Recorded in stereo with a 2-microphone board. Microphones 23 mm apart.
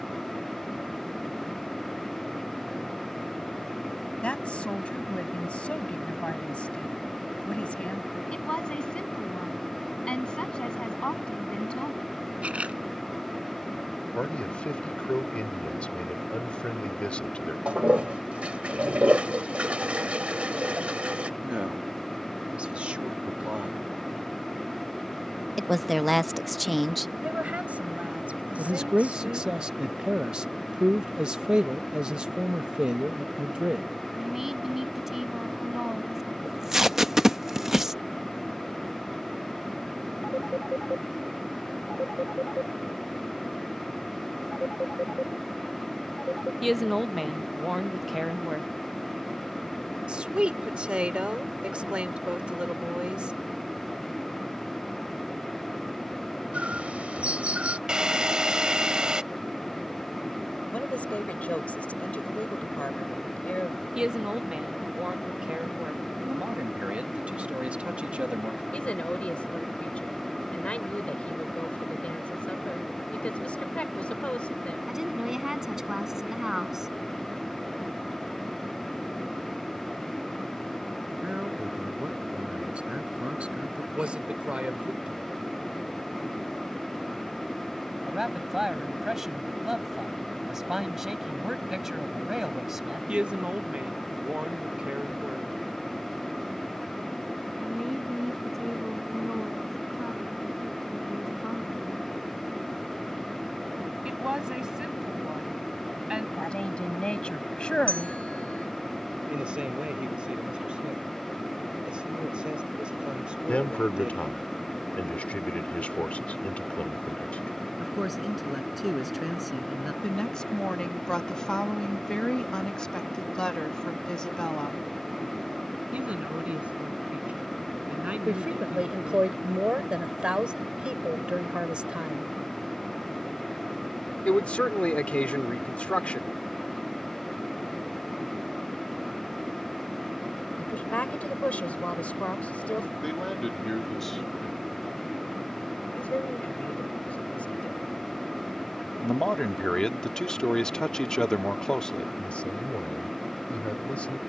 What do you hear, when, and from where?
4.2 s a woman speaking: 55° left (ahead or behind)
8.3 s a woman speaking: 40° left (ahead or behind)
12.4 s a camera shutter: 65° right (ahead or behind)
14.2 s a man speaking: 50° left (ahead or behind)
17.6 s a toilet flushing: 75° right (ahead or behind)
21.4 s a woman speaking: 60° right (ahead or behind)
25.6 s a woman speaking: centre (ahead or behind)
27.2 s a woman speaking: 85° right
28.6 s a man speaking: 35° right (ahead or behind)
34.1 s a woman speaking: 15° right (ahead or behind)
36.5 s tape being pulled: 20° right (ahead or behind)
40.2 s a phone ringing: 20° left (ahead or behind)
46.6 s a woman speaking: 5° left (ahead or behind)
50.1 s a woman speaking: 55° right (ahead or behind)
56.5 s a bird: 75° right (ahead or behind)
57.9 s a drill: 35° right (ahead or behind)
60.7 s a woman speaking: 80° left
64.0 s a woman speaking: 35° right (ahead or behind)
66.2 s a man speaking: 60° right (ahead or behind)
68.7 s a woman speaking: 60° left (ahead or behind)
74.9 s a woman speaking: 20° right (ahead or behind)
81.2 s a man speaking: 55° right (ahead or behind)
83.9 s a man speaking: 55° right (ahead or behind)
88.0 s a man speaking: 20° right (ahead or behind)
93.1 s a woman speaking: 45° right (ahead or behind)
97.6 s a woman speaking: 10° left (ahead or behind)
104.0 s a woman speaking: 35° right (ahead or behind)
106.4 s a woman speaking: 45° left (ahead or behind)
107.9 s a bell: 80° left
109.3 s a man speaking: 45° right (ahead or behind)
113.5 s a man speaking: 70° left (ahead or behind)
117.8 s a man speaking: centre (ahead or behind)
120.0 s a woman speaking: 30° left (ahead or behind)
125.9 s a woman speaking: 70° right (ahead or behind)
128.2 s a woman speaking: 50° right (ahead or behind)
134.2 s a man speaking: 65° left (ahead or behind)
140.6 s a woman speaking: 75° left (ahead or behind)
143.0 s a man speaking: 15° left (ahead or behind)
145.9 s a man speaking: 70° left (ahead or behind)
149.0 s a man speaking: 30° left (ahead or behind)
152.2 s a man speaking: 60° left (ahead or behind)